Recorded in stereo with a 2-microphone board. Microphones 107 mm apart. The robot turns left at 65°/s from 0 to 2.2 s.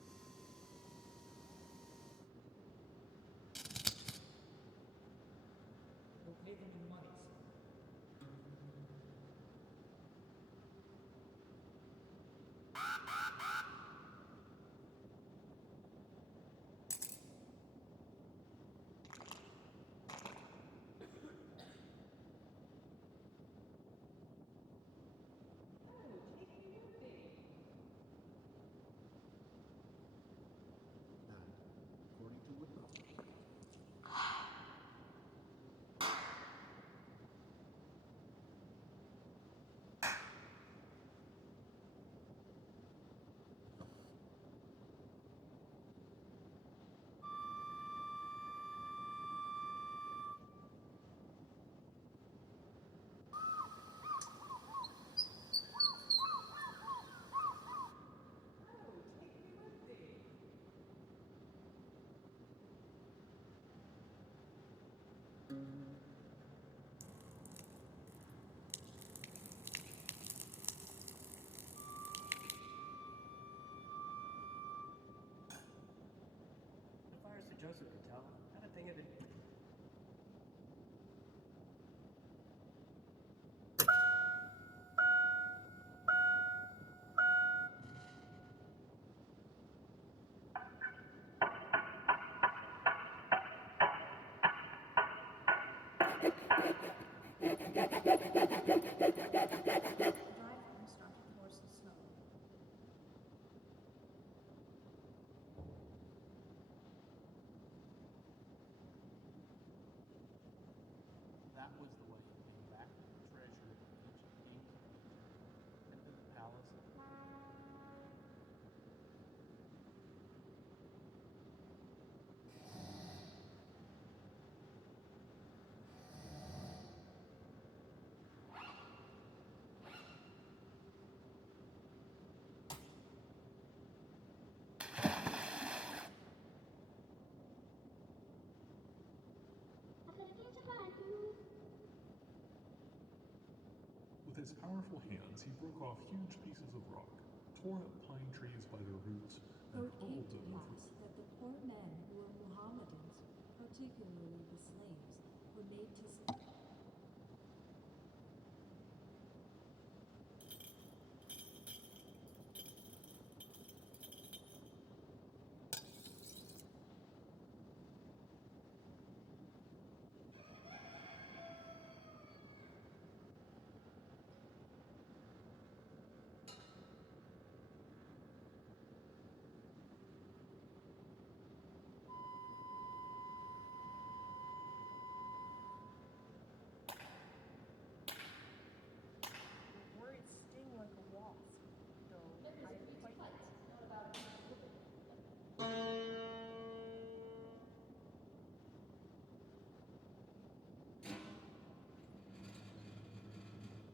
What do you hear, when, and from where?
3.5 s scissors: 5° left (ahead or behind), 0.8 m
6.2 s a man speaking: 65° right (ahead or behind), 4 m
8.2 s a guitar: 25° left (ahead or behind), 1.5 m
12.8 s an alarm: centre (ahead or behind), 1.7 m
16.9 s a camera shutter: 30° left (ahead or behind), 1.3 m
19.0 s a crack: 40° left (ahead or behind), 1.9 m
21.0 s a cough: 10° right (ahead or behind), 7 m
25.8 s a woman speaking: 70° right (ahead or behind), 4.5 m
31.3 s a man speaking: 45° right (ahead or behind), 3 m
32.8 s a pop: 45° left (ahead or behind), 1.8 m
36.0 s a clap: 55° right (ahead or behind), 2 m
40.0 s a clap: 30° right (ahead or behind), 0.9 m
43.7 s a drawer: 50° right (ahead or behind), 1.2 m
47.2 s a flute: 5° left (ahead or behind), 0.5 m
53.3 s a bird: 40° right (ahead or behind), 0.6 m
58.6 s a woman speaking: 25° right (ahead or behind), 8 m
65.5 s a guitar: 35° right (ahead or behind), 1.2 m
67.0 s dripping: 25° right (ahead or behind), 0.8 m
71.7 s a flute: 75° right (ahead or behind), 5 m
75.5 s cutlery clinking: 35° right (ahead or behind), 0.9 m
77.1 s a man speaking: 30° right (ahead or behind), 2 m
79.2 s a thud: 85° right, 6 m
83.8 s a chime: 30° right (ahead or behind), 0.7 m
87.8 s an explosion: 5° left (ahead or behind), 1.7 m
90.5 s hammering: 40° right (ahead or behind), 1.0 m
96.0 s sawing: 20° left (ahead or behind), 0.8 m
100.3 s a woman speaking: 40° right (ahead or behind), 3.5 m
105.5 s knocking: 45° right (ahead or behind), 7 m
111.5 s a man speaking: 35° right (ahead or behind), 1.2 m
116.9 s a trumpet: 55° right (ahead or behind), 6 m
122.5 s snoring: 10° right (ahead or behind), 7 m
128.4 s a zipper: 5° right (ahead or behind), 7.5 m
132.7 s a clap: 50° left (ahead or behind), 1.3 m
134.8 s a splash: 10° right (ahead or behind), 0.7 m
140.1 s singing: 45° right (ahead or behind), 1.0 m
144.2 s a man speaking: 30° right (ahead or behind), 1.8 m
149.7 s a woman speaking: 50° right (ahead or behind), 2.0 m
156.3 s tapping: 40° left (ahead or behind), 0.8 m
160.4 s a clink: 15° right (ahead or behind), 1.1 m
165.7 s cutlery clinking: 25° left (ahead or behind), 0.6 m
170.3 s a bird: 60° right (ahead or behind), 1.8 m
176.5 s dishes clattering: 70° right (ahead or behind), 3 m
182.1 s a flute: 40° left (ahead or behind), 1.9 m
186.9 s a clap: 75° right (ahead or behind), 5 m
189.7 s a woman speaking: 15° left (ahead or behind), 1.0 m
192.4 s a woman speaking: 50° right (ahead or behind), 7.5 m
194.1 s a snare drum: 5° left (ahead or behind), 3.5 m
195.6 s a piano: 35° right (ahead or behind), 5 m
201.0 s a rattle: 10° left (ahead or behind), 3.5 m